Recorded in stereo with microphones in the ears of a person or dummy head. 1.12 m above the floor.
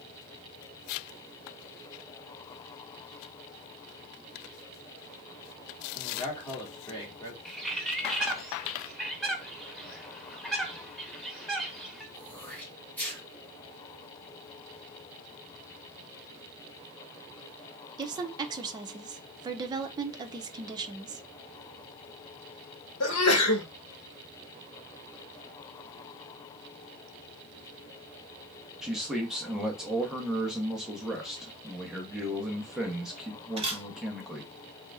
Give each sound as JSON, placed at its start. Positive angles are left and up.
{"t": 6.0, "sound": "a man speaking", "side_deg": 20, "distance_m": 2.5}
{"t": 7.5, "sound": "a bird", "side_deg": 0, "distance_m": 1.5}
{"t": 12.1, "sound": "throat clearing", "side_deg": 10, "distance_m": 1.8}
{"t": 18.0, "sound": "a woman speaking", "side_deg": -25, "distance_m": 0.8}
{"t": 23.0, "sound": "a sneeze", "side_deg": 70, "distance_m": 1.5}
{"t": 28.8, "sound": "a man speaking", "side_deg": -5, "distance_m": 1.2}
{"t": 33.6, "sound": "a camera shutter", "side_deg": -30, "distance_m": 1.6}